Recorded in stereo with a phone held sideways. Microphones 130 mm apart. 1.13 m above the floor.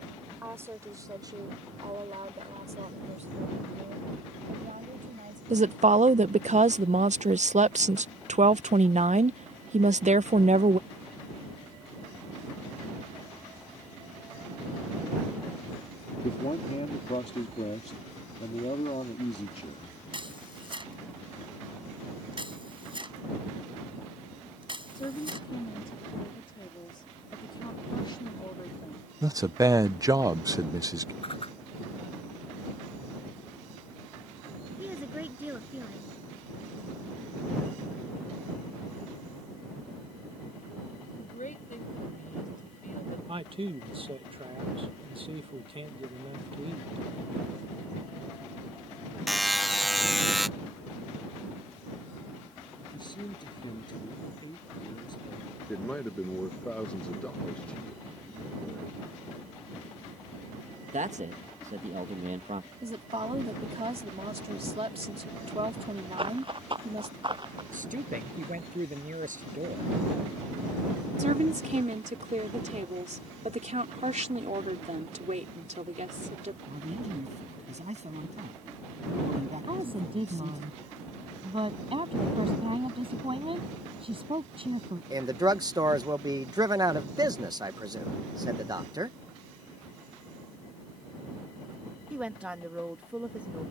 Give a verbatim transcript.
Also, the statute all allowed the onslaught in verse thirty-two. Does it follow that because the monster has slept since twelve twenty-nine, he must therefore never wake? With one hand across his breast and the other on the easy chair. Servants came in to clear the tables, but the Count harshly ordered them. That's a bad job, said Missus He has a great deal of feeling. The great thing for me is to feel that I too will set traps and see if we can't get enough to eat. It seemed to him to be eight years old. It might have been worth thousands of dollars to you. That's it, said the elder man. Does it follow that because the monster has slept since twelve twenty-nine, he must... Stooping, he went through the nearest door. Servants came in to clear the tables, but the Count harshly ordered them to wait until the guests had departed. As I fell on top. Elsa did mind, but after the first pang of disappointment, she spoke cheerfully. And the drugstores will be driven out of business, I presume, said the doctor. He went down the road full of his noble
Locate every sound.
0.4 s a woman speaking: 15° right (ahead or behind); by 5.4 s 85° right
5.5 s a woman speaking: 65° right (ahead or behind)
16.2 s a man speaking: 60° left (ahead or behind)
20.1 s a camera shutter: 40° right (ahead or behind)
24.9 s a woman speaking: 35° left (ahead or behind)
29.2 s a man speaking: 25° right (ahead or behind)
31.2 s a whoosh: 45° left (ahead or behind)
34.8 s a woman speaking: 15° right (ahead or behind)
41.2 s a woman speaking: 80° left
43.3 s a man speaking: 45° right (ahead or behind)
49.3 s a buzzer: centre (ahead or behind)
52.9 s a man speaking: 35° left (ahead or behind)
55.7 s a man speaking: 10° left (ahead or behind)
60.9 s a man speaking: 65° right (ahead or behind)
62.8 s a woman speaking: 50° right (ahead or behind)
66.2 s running footsteps: 45° right (ahead or behind); by 67.6 s 40° right (ahead or behind)
67.7 s a man speaking: 85° right
71.2 s a woman speaking: 65° right (ahead or behind)
76.7 s a man speaking: 60° right (ahead or behind)
79.6 s a woman speaking: 45° right (ahead or behind)
85.1 s a man speaking: 30° right (ahead or behind)
92.1 s a woman speaking: 10° right (ahead or behind)